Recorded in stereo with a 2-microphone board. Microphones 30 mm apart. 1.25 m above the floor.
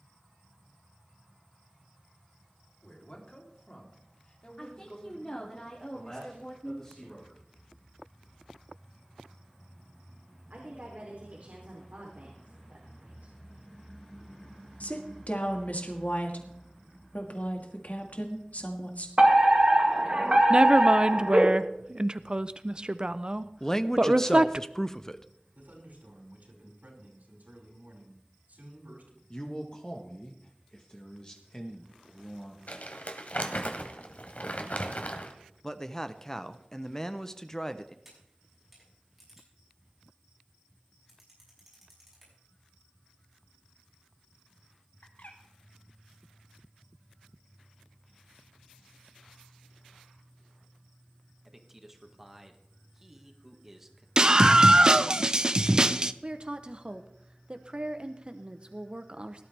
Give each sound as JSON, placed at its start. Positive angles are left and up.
{"t": 2.8, "sound": "a man speaking", "side_deg": 30, "distance_m": 3.0}
{"t": 4.6, "sound": "a woman speaking", "side_deg": 35, "distance_m": 2.0}
{"t": 5.9, "sound": "a man speaking", "side_deg": 15, "distance_m": 6.0}
{"t": 10.5, "sound": "a woman speaking", "side_deg": -65, "distance_m": 3.0}
{"t": 14.8, "sound": "a woman speaking", "side_deg": 60, "distance_m": 1.8}
{"t": 19.2, "sound": "a fire alarm", "side_deg": -35, "distance_m": 2.0}
{"t": 20.5, "sound": "a woman speaking", "side_deg": -30, "distance_m": 0.5}
{"t": 23.6, "sound": "a man speaking", "side_deg": 15, "distance_m": 0.6}
{"t": 25.6, "sound": "a man speaking", "side_deg": -75, "distance_m": 5.0}
{"t": 29.3, "sound": "a man speaking", "side_deg": 30, "distance_m": 1.3}
{"t": 32.7, "sound": "crumpling", "side_deg": 55, "distance_m": 1.7}
{"t": 35.6, "sound": "a man speaking", "side_deg": 20, "distance_m": 0.7}
{"t": 38.0, "sound": "a camera shutter", "side_deg": -10, "distance_m": 6.5}
{"t": 45.0, "sound": "a bird", "side_deg": 75, "distance_m": 2.5}
{"t": 51.5, "sound": "a man speaking", "side_deg": -10, "distance_m": 1.7}
{"t": 54.2, "sound": "a scream", "side_deg": -30, "distance_m": 0.7}
{"t": 56.2, "sound": "a woman speaking", "side_deg": -35, "distance_m": 0.8}